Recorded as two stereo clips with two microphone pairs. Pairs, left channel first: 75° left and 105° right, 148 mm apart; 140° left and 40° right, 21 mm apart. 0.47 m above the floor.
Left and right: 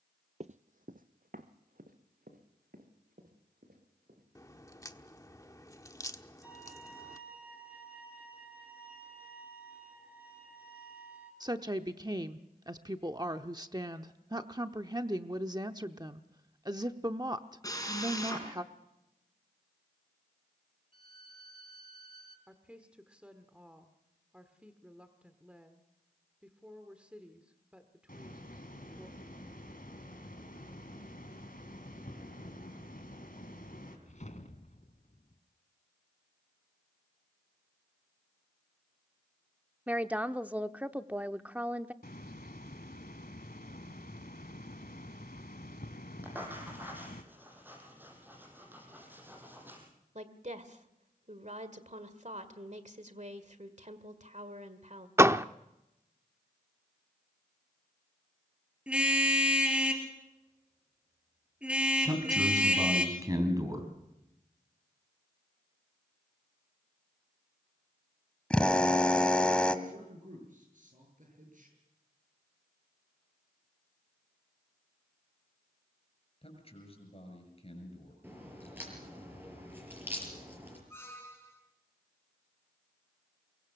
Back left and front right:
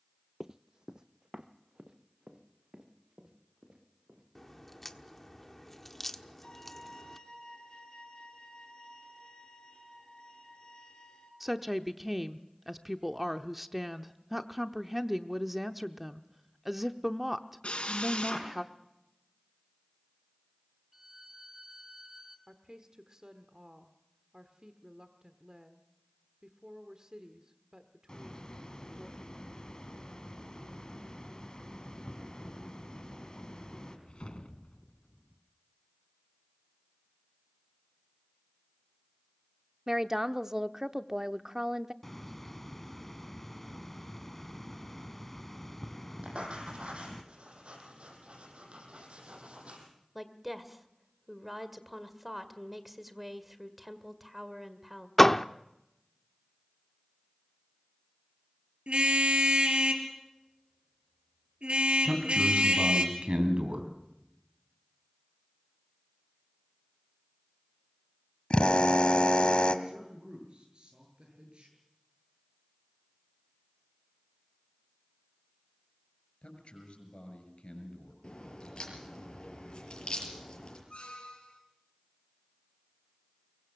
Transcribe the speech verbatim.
Such I became, as people are who stand, not comprehending what is answered them, as if bemocked, and know not how Our pace took sudden awe, our feet reluctant led. Before were cities, but between Mary Donville's little crippled boy would crawl in vain. Like death, who rides upon a thought and makes his way through temple, tower, and palace. Pictures by Ken Dorr. Certain roots sought the headship. Temperatures the body can endure.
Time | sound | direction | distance
0.4 | running footsteps | 100° right | 0.6 m
4.3 | a crack | 85° left | 1.2 m
6.4 | a violin | 175° left | 4.5 m
11.4 | a woman speaking | 110° right | 0.8 m
17.6 | a drill | 140° left | 6 m
20.9 | a violin | 105° right | 2.5 m
22.5 | a woman speaking | 25° right | 1.6 m
28.1 | a hiss | 90° left | 4 m
34.1 | a whoosh | 110° left | 1.8 m
39.9 | a woman speaking | 40° right | 0.7 m
42.0 | a hiss | 60° left | 1.3 m
46.2 | writing | 25° right | 5 m
50.1 | a woman speaking | 120° right | 1.9 m
55.2 | a door slam | 155° right | 0.5 m
58.9 | a car horn | 20° right | 3.5 m
62.0 | a man speaking | 40° right | 4 m
68.5 | a drill | 160° left | 1.7 m
69.8 | a man speaking | 75° right | 9.5 m
76.4 | a man speaking | 125° left | 6.5 m
78.2 | a crack | straight behind | 6.5 m
80.9 | a squeak | 150° left | 4 m